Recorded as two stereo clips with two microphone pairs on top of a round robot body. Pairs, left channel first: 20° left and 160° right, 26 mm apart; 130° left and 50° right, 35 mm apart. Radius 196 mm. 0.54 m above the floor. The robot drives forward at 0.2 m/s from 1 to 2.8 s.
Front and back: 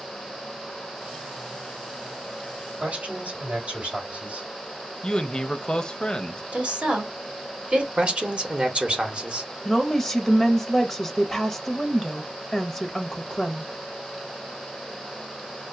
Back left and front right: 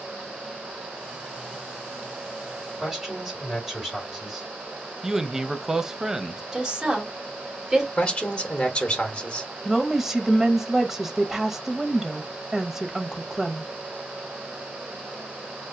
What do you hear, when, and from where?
2.8 s a man speaking: 125° right, 2.5 m
5.0 s a man speaking: 20° right, 0.7 m
6.5 s a woman speaking: 120° right, 2 m
8.0 s a man speaking: 175° right, 1.3 m
9.7 s a woman speaking: 65° right, 1.1 m